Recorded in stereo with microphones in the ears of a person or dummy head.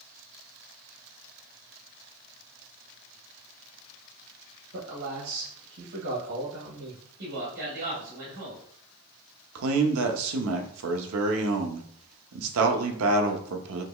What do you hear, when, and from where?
4.7 s a man speaking: 75° right (ahead or behind), 1.8 m
7.2 s a man speaking: 70° right (ahead or behind), 2.5 m
9.6 s a man speaking: 75° right (ahead or behind), 0.8 m